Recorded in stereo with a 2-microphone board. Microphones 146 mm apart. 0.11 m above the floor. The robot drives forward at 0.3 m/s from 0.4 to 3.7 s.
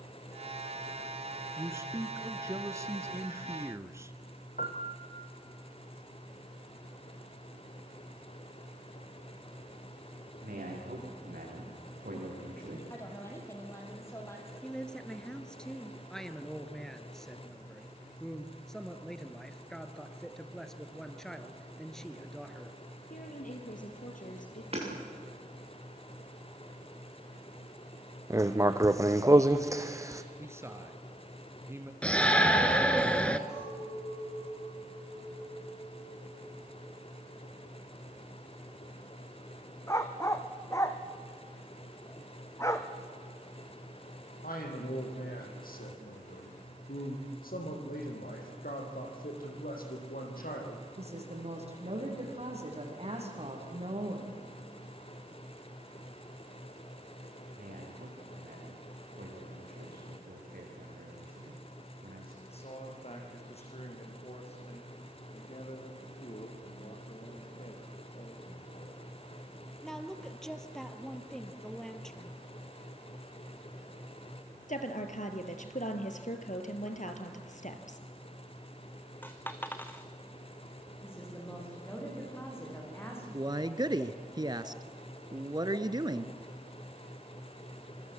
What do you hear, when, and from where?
1.6 s a man speaking: 20° right (ahead or behind), 1.1 m
4.6 s a piano: 65° left (ahead or behind), 1.8 m
10.4 s a man speaking: 75° right (ahead or behind), 9.5 m
12.9 s a woman speaking: 20° left (ahead or behind), 4 m
14.6 s a woman speaking: 5° left (ahead or behind), 1.3 m
16.1 s a man speaking: 5° left (ahead or behind), 1.7 m
23.1 s a woman speaking: 60° left (ahead or behind), 2.5 m
24.7 s hammering: 40° right (ahead or behind), 9.5 m
28.3 s writing: 20° right (ahead or behind), 1.6 m
30.4 s a man speaking: 15° right (ahead or behind), 1.7 m
32.0 s a shout: 10° left (ahead or behind), 1.6 m
33.5 s a clink: 40° left (ahead or behind), 8.5 m
39.9 s a dog barking: 20° left (ahead or behind), 1.9 m
44.4 s a man speaking: 70° left (ahead or behind), 5.5 m
51.0 s a woman speaking: 45° right (ahead or behind), 6 m
57.5 s a man speaking: 80° right, 7 m
62.5 s a man speaking: 40° left (ahead or behind), 5 m
65.3 s a man speaking: 45° left (ahead or behind), 5 m
69.8 s a woman speaking: 5° left (ahead or behind), 2 m
74.7 s a woman speaking: 55° left (ahead or behind), 2.5 m
79.2 s a dropped coin: 10° left (ahead or behind), 1.7 m
81.0 s a woman speaking: 15° left (ahead or behind), 8.5 m
83.3 s a man speaking: 30° right (ahead or behind), 1.1 m